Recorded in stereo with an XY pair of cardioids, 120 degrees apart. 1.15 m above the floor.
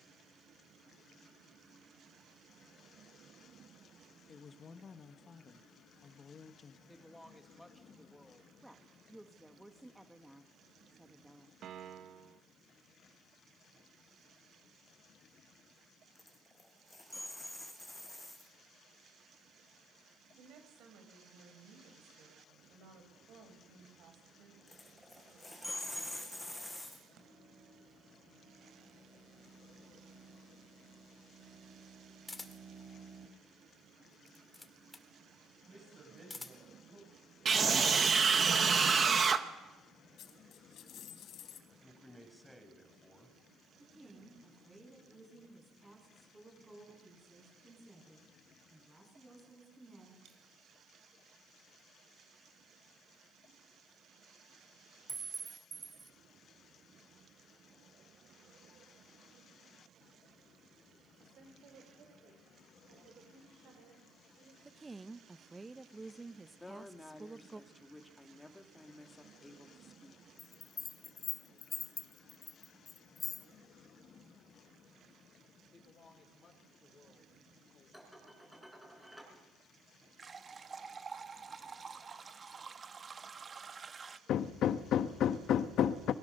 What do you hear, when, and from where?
4.3 s a woman speaking: 40° left, 1.3 m
6.9 s a woman speaking: 10° left, 2 m
8.6 s a woman speaking: straight ahead, 1.3 m
11.6 s a piano: 55° right, 1.0 m
16.1 s a dropped coin: 10° left, 4 m
20.3 s a woman speaking: 70° right, 6 m
24.7 s a dropped coin: 10° left, 6 m
27.2 s a microwave: 60° right, 4 m
32.3 s a camera shutter: 20° left, 2 m
35.7 s a woman speaking: 35° right, 7 m
37.5 s a scream: 35° right, 1.5 m
40.2 s a dropped coin: 65° left, 3 m
41.7 s a man speaking: straight ahead, 6 m
43.8 s a woman speaking: 10° right, 9.5 m
50.2 s a dropped coin: 65° right, 5.5 m
55.1 s a clink: 30° right, 1.9 m
61.2 s a woman speaking: 55° right, 5 m
64.7 s a woman speaking: 15° right, 1.0 m
66.6 s a woman speaking: 15° left, 2 m
70.4 s a bell: 40° left, 1.7 m
75.7 s a woman speaking: 30° left, 4 m
77.9 s dishes clattering: straight ahead, 8 m
80.2 s a running tap: 30° right, 1.0 m
84.3 s hammering: 60° left, 1.1 m